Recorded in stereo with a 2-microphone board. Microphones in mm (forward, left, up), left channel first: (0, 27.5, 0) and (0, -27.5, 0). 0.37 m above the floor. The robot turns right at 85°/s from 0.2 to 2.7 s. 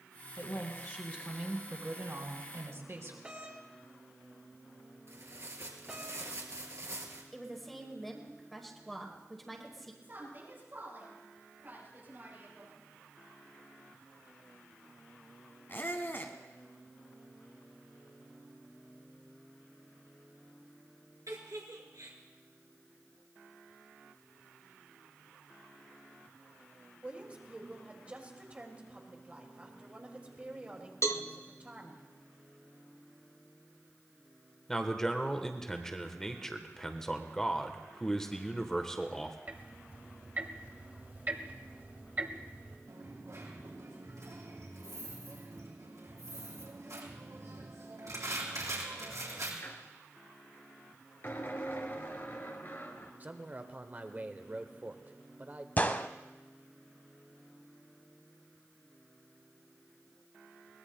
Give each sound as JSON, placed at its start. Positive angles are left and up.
{"t": 0.4, "sound": "a woman speaking", "azimuth_deg": 85, "distance_m": 2.5}
{"t": 3.2, "sound": "a doorbell", "side_deg": -25, "distance_m": 1.5}
{"t": 5.1, "sound": "tearing paper", "side_deg": -60, "distance_m": 1.8}
{"t": 7.3, "sound": "a woman speaking", "side_deg": 5, "distance_m": 1.6}
{"t": 10.0, "sound": "a woman speaking", "side_deg": -40, "distance_m": 8.0}
{"t": 15.7, "sound": "a squeak", "side_deg": 40, "distance_m": 1.0}
{"t": 21.3, "sound": "a giggle", "side_deg": -85, "distance_m": 1.8}
{"t": 27.0, "sound": "a woman speaking", "side_deg": -25, "distance_m": 1.9}
{"t": 31.0, "sound": "a cowbell", "side_deg": 60, "distance_m": 0.7}
{"t": 34.7, "sound": "a man speaking", "side_deg": 10, "distance_m": 1.1}
{"t": 39.5, "sound": "ticking", "side_deg": -35, "distance_m": 0.9}
{"t": 42.9, "sound": "a dropped coin", "side_deg": -75, "distance_m": 3.5}
{"t": 49.6, "sound": "a squeak", "side_deg": 40, "distance_m": 1.1}
{"t": 53.2, "sound": "a man speaking", "side_deg": -30, "distance_m": 0.9}
{"t": 55.8, "sound": "a gunshot", "side_deg": 30, "distance_m": 0.5}